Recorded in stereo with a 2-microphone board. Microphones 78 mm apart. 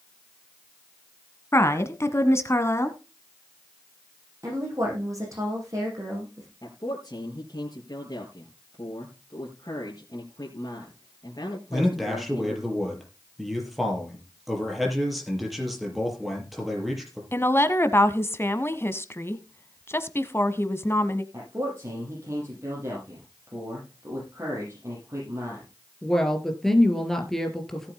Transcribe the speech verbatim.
"Pride?" echoed Miss Carlyle. Emily Wharton was a tall, fair girl. At fourteen, he came to Philadelphia, poor, but with courage and a quick mind, and found a Then place it to dashed work away in. to the wood, the youth following. Over hedges and ditches they both went till they reached the... In a letter about his family history, just before he was nominated... At fourteen, he came to Philadelphia, poor, but with courage and a quick mind. Well, but then you will not be able to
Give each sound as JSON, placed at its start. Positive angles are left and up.
{"t": 1.5, "sound": "a woman speaking", "side_deg": 35, "distance_m": 1.6}
{"t": 4.4, "sound": "a woman speaking", "side_deg": -40, "distance_m": 8.0}
{"t": 6.6, "sound": "a man speaking", "side_deg": 55, "distance_m": 5.0}
{"t": 11.7, "sound": "a man speaking", "side_deg": 0, "distance_m": 6.0}
{"t": 17.3, "sound": "a woman speaking", "side_deg": 30, "distance_m": 1.2}
{"t": 21.3, "sound": "a man speaking", "side_deg": -35, "distance_m": 7.5}
{"t": 26.0, "sound": "a woman speaking", "side_deg": 5, "distance_m": 3.0}